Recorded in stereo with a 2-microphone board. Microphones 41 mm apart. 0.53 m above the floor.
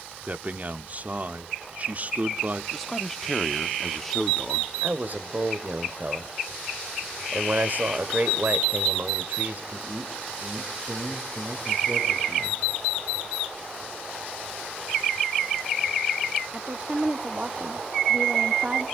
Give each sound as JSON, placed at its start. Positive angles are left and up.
{"t": 0.3, "sound": "a man speaking", "side_deg": -40, "distance_m": 0.9}
{"t": 2.7, "sound": "a man speaking", "side_deg": 5, "distance_m": 1.0}
{"t": 4.8, "sound": "a man speaking", "side_deg": -45, "distance_m": 1.6}
{"t": 9.7, "sound": "a man speaking", "side_deg": -50, "distance_m": 5.5}
{"t": 16.5, "sound": "a woman speaking", "side_deg": -40, "distance_m": 0.9}